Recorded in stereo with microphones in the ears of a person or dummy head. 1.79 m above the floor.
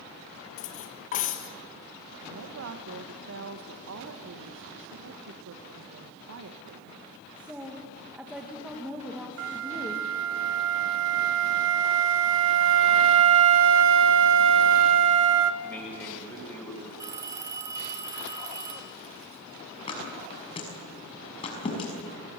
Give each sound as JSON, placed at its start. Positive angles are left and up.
{"t": 0.6, "sound": "cutlery clinking", "side_deg": 35, "distance_m": 1.2}
{"t": 2.2, "sound": "a woman speaking", "side_deg": -60, "distance_m": 1.3}
{"t": 7.3, "sound": "a woman speaking", "side_deg": -5, "distance_m": 2.5}
{"t": 9.4, "sound": "a flute", "side_deg": -65, "distance_m": 1.5}
{"t": 15.6, "sound": "a man speaking", "side_deg": 10, "distance_m": 9.5}
{"t": 17.0, "sound": "a phone ringing", "side_deg": -15, "distance_m": 2.5}
{"t": 19.9, "sound": "a thud", "side_deg": 30, "distance_m": 6.0}